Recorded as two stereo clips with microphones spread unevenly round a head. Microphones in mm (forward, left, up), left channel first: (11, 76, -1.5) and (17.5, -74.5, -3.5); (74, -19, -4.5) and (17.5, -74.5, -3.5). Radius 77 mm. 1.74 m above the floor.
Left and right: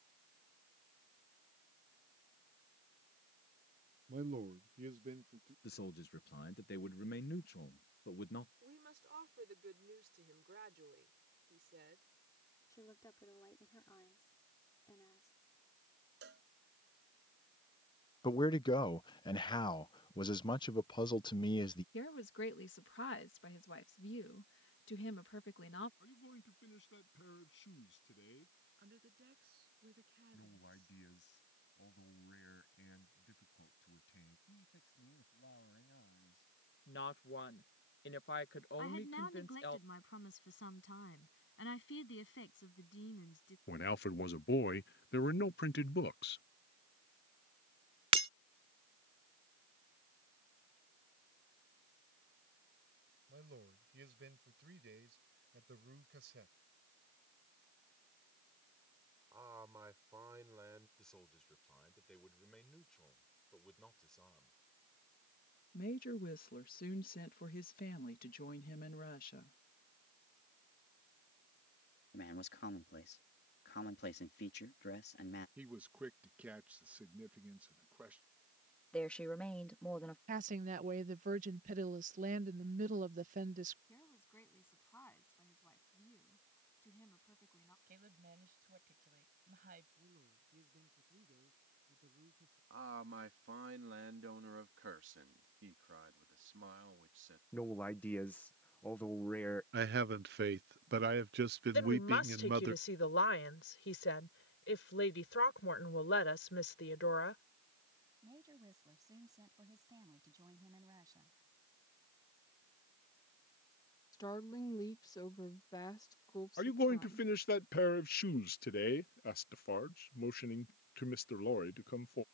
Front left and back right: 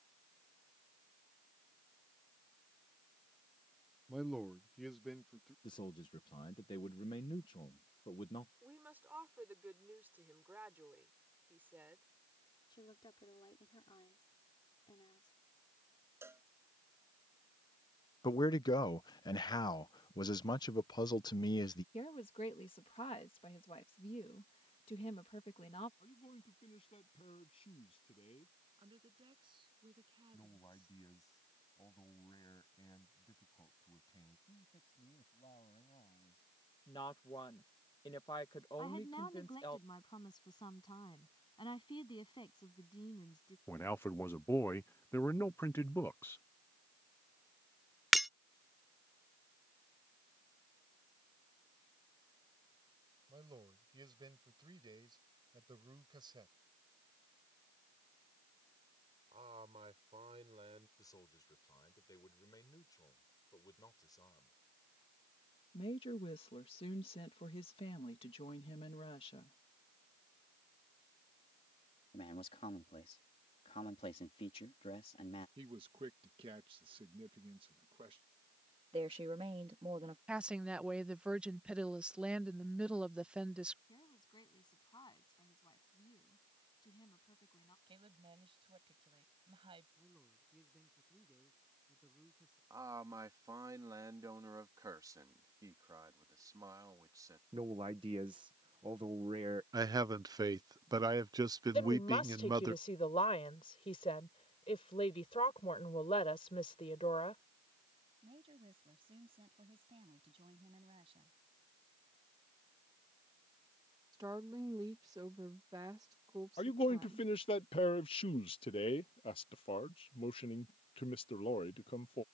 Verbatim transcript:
My lord, he has been for th- The soldiers replied that they would remain neutral, but would not. We must offer the good news to him gradually, he said. She looked up with a light in her eyes and asked. But where to go and how was as much of a puzzle to me as the... Pierre was greatly surprised by his wife's view. To him, a perfectly novel... Are you going to finish that pair of shoes today? Under the decks were the cabins. No ideas, although rare and difficult to attain. Not one. And if I could only convince... I had now neglected El- my promise for some time, and I feared the effects of the demons... When Alfred was a boy, there were no printed books. My lord, he has been for three days at the Rue Cassette. Ah, my fine land, the soldiers replied that they would remain neutral, but would not disarm. Major Whistler soon sent for his family to join him in Russia. The man was commonplace. Commonplace in feature, dress, and manner. He was quick to catch the significance of the question. There she remained more than a... Passing that way, the virgin pitiless land in the middle of the fen dis... Pierre was greatly surprised by his wife's view. To him, a perfectly not... Caleb managed to articulate. My lord, he has been for three days at the Rue Cassette. Ah, my fine landowner of Kherson, he cried with a smile which said... No ideas, although rare... I haven't faith, but I have just been then weeping we must and take mother... you to see the lions, he said, if Lady Throckmorton will let us, Miss Theodora. Major Whistler soon sent for his family to join him in Russia. Startling leaps over vast gulfs. Are you going to finish that pair of shoes today? Asked Defarge, motioning to Mister Lorry to come forward.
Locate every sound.
4.1 s a man speaking: 50° right; by 5.5 s 45° right
5.6 s a man speaking: 85° left
8.6 s a woman speaking: 70° right
12.7 s a woman speaking: 25° left
16.2 s a cowbell: 80° right
18.2 s a man speaking: 40° left
21.9 s a woman speaking: 90° left
26.0 s a man speaking: 85° left
28.8 s a woman speaking: 120° right
30.3 s a man speaking: 110° left
34.5 s a man speaking: 85° left
36.9 s a woman speaking: 100° left
38.8 s a woman speaking: 105° left
43.7 s a man speaking: 120° left
48.1 s breaking glass: 45° right
53.3 s a man speaking: 110° right
59.3 s a man speaking: 160° right
61.0 s a man speaking: 5° left
65.7 s a woman speaking: 65° left
72.1 s a man speaking: 75° left
75.6 s a man speaking: 170° right
78.9 s a woman speaking: 175° left
80.3 s a woman speaking: 60° right
83.9 s a woman speaking: 15° left
87.9 s a woman speaking: 125° right
90.0 s a man speaking: 55° right
92.7 s a man speaking: 95° right
97.5 s a man speaking: 175° left
99.7 s a man speaking: 100° right
101.7 s a woman speaking: 90° left
108.2 s a woman speaking: 155° right
114.1 s a woman speaking: 160° left
116.6 s a man speaking: 70° left